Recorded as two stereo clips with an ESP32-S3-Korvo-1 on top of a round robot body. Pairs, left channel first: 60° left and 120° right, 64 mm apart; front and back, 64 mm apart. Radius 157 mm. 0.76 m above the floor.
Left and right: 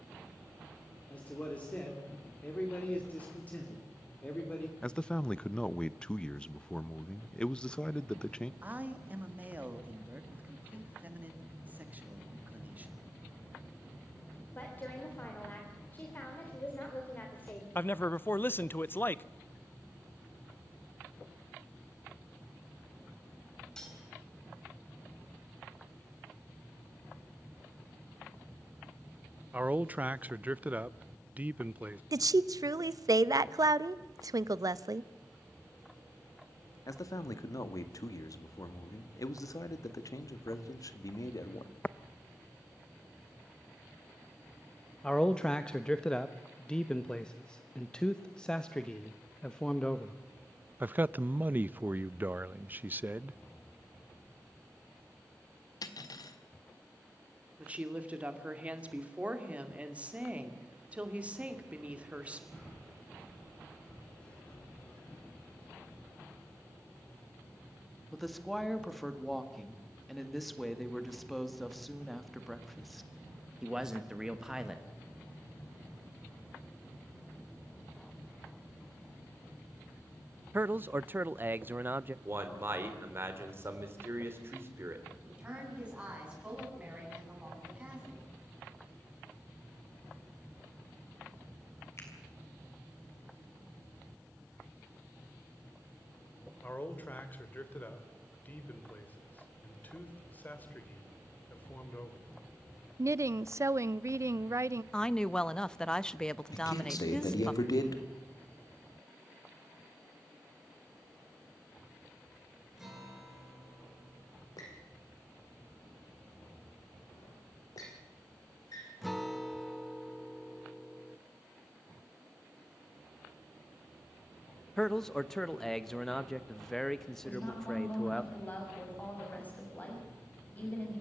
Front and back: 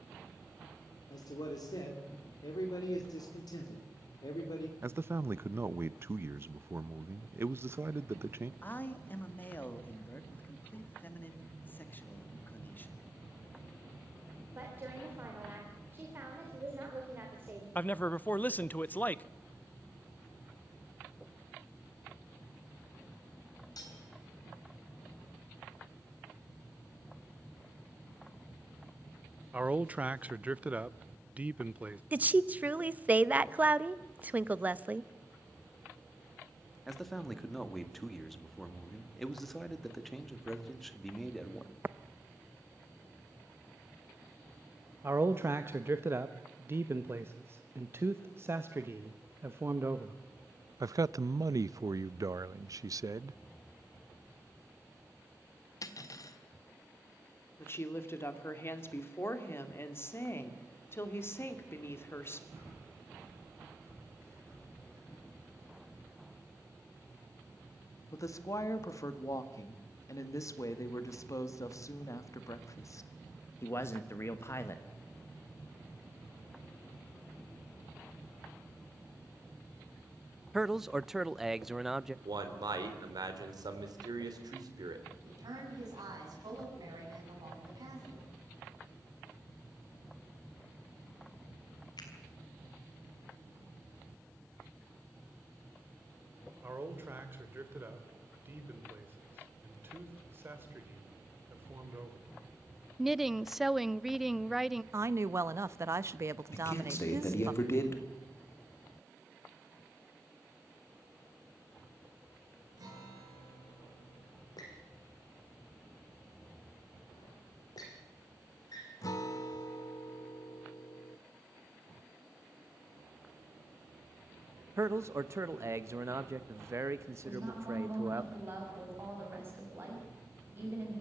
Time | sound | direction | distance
1.1 | a man speaking | 10° right | 3 m
4.8 | a man speaking | 135° left | 0.7 m
8.6 | a man speaking | 60° right | 2.5 m
14.6 | a woman speaking | 120° left | 3 m
17.8 | a man speaking | 35° left | 0.8 m
23.8 | cutlery clinking | 20° right | 6.5 m
29.5 | a man speaking | 145° right | 0.7 m
32.1 | a woman speaking | 115° right | 0.9 m
36.9 | a man speaking | 85° left | 1.8 m
41.8 | tapping | 125° left | 0.7 m
45.0 | a man speaking | 135° left | 1.1 m
50.8 | a man speaking | straight behind | 0.7 m
55.8 | cutlery clinking | 35° left | 1.6 m
57.6 | a woman speaking | 50° right | 2.5 m
62.5 | breathing | 130° left | 9 m
68.1 | a woman speaking | 30° right | 2 m
73.6 | a man speaking | 40° right | 1.6 m
80.5 | a man speaking | 100° right | 0.6 m
82.2 | a man speaking | 175° right | 3.5 m
85.2 | a woman speaking | 165° left | 8.5 m
92.0 | a finger snap | 10° left | 5.5 m
96.6 | a man speaking | 125° left | 3 m
103.0 | a woman speaking | 95° right | 0.7 m
104.9 | a woman speaking | 135° left | 0.9 m
106.5 | a man speaking | 45° left | 3 m
112.8 | a guitar | 155° left | 9 m
114.6 | a squeak | 25° left | 5 m
119.0 | a guitar | 30° right | 0.6 m
124.8 | a man speaking | 140° left | 1.0 m
127.2 | a woman speaking | 125° left | 7 m